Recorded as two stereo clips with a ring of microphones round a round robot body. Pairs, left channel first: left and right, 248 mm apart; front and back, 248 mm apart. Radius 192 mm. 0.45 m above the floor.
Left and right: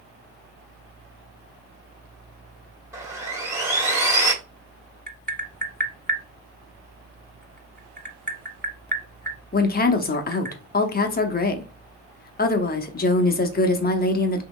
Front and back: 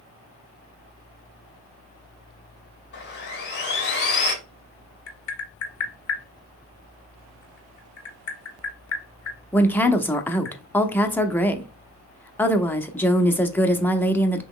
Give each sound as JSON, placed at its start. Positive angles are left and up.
{"t": 2.9, "sound": "sawing", "azimuth_deg": -15, "distance_m": 1.6}
{"t": 5.1, "sound": "tapping", "azimuth_deg": 5, "distance_m": 1.1}
{"t": 9.5, "sound": "a woman speaking", "azimuth_deg": 80, "distance_m": 0.9}